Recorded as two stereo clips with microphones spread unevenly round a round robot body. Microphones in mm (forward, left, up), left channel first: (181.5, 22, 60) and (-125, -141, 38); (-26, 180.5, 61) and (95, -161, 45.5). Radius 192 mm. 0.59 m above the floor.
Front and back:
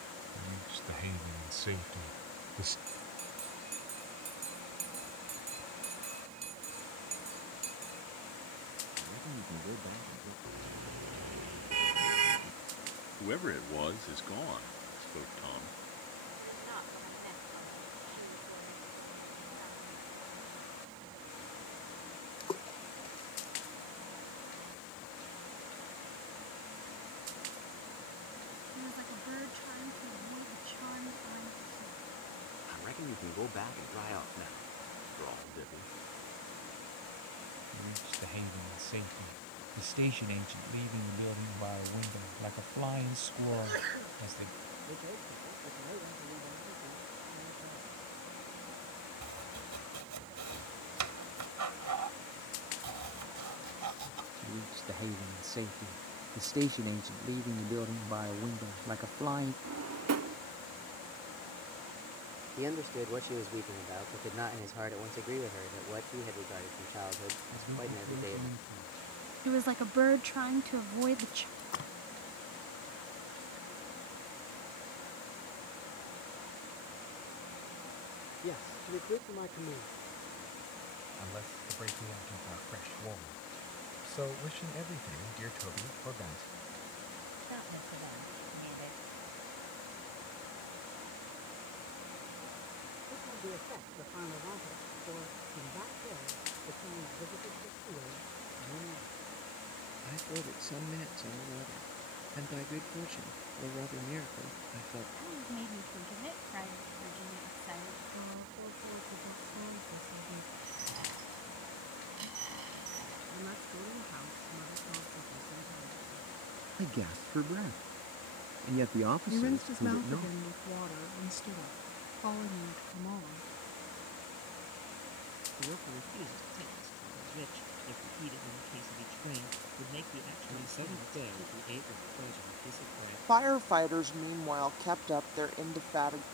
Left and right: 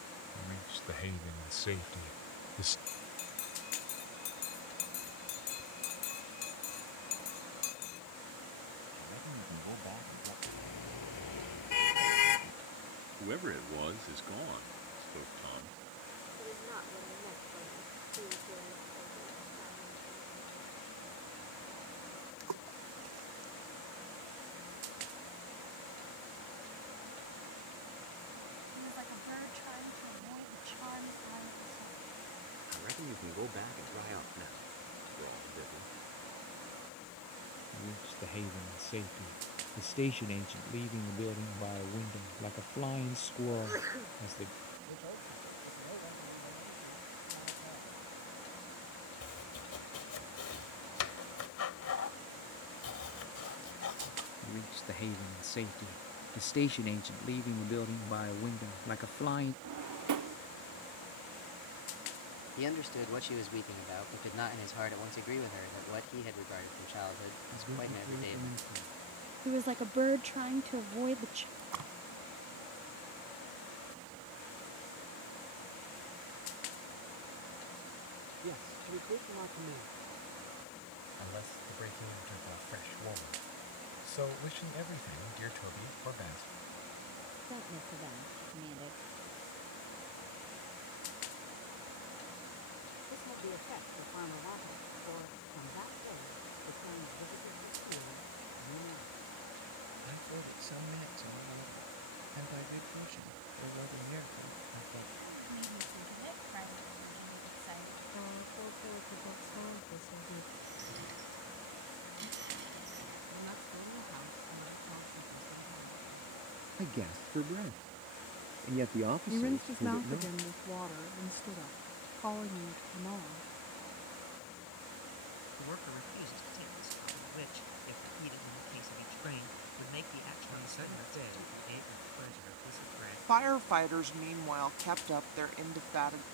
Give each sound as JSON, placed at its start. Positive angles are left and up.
{"t": 0.3, "sound": "a man speaking", "azimuth_deg": 170}
{"t": 2.9, "sound": "a bell", "azimuth_deg": 135}
{"t": 8.9, "sound": "a man speaking", "azimuth_deg": -100}
{"t": 10.4, "sound": "a car horn", "azimuth_deg": 155}
{"t": 13.2, "sound": "a man speaking", "azimuth_deg": -25}
{"t": 16.4, "sound": "a woman speaking", "azimuth_deg": -150}
{"t": 22.4, "sound": "a splash", "azimuth_deg": -45}
{"t": 28.8, "sound": "a woman speaking", "azimuth_deg": -100}
{"t": 32.7, "sound": "a man speaking", "azimuth_deg": -15}
{"t": 37.7, "sound": "a man speaking", "azimuth_deg": -175}
{"t": 43.5, "sound": "a sneeze", "azimuth_deg": -155}
{"t": 44.9, "sound": "a man speaking", "azimuth_deg": -95}
{"t": 49.2, "sound": "chopping", "azimuth_deg": 165}
{"t": 54.4, "sound": "a man speaking", "azimuth_deg": 145}
{"t": 59.6, "sound": "a drawer", "azimuth_deg": -110}
{"t": 62.6, "sound": "a man speaking", "azimuth_deg": 130}
{"t": 67.5, "sound": "a man speaking", "azimuth_deg": -125}
{"t": 69.5, "sound": "a woman speaking", "azimuth_deg": -135}
{"t": 71.6, "sound": "a splash", "azimuth_deg": -30}
{"t": 78.4, "sound": "a man speaking", "azimuth_deg": -30}
{"t": 81.2, "sound": "a man speaking", "azimuth_deg": 120}
{"t": 87.5, "sound": "a woman speaking", "azimuth_deg": -150}
{"t": 93.1, "sound": "a woman speaking", "azimuth_deg": 125}
{"t": 100.0, "sound": "a man speaking", "azimuth_deg": -65}
{"t": 105.2, "sound": "a woman speaking", "azimuth_deg": -65}
{"t": 108.1, "sound": "a woman speaking", "azimuth_deg": 160}
{"t": 110.5, "sound": "dishes clattering", "azimuth_deg": -135}
{"t": 113.3, "sound": "a woman speaking", "azimuth_deg": -105}
{"t": 116.8, "sound": "a man speaking", "azimuth_deg": -130}
{"t": 119.3, "sound": "a woman speaking", "azimuth_deg": 25}
{"t": 125.6, "sound": "a man speaking", "azimuth_deg": 135}
{"t": 130.5, "sound": "a man speaking", "azimuth_deg": -80}
{"t": 133.3, "sound": "a woman speaking", "azimuth_deg": -80}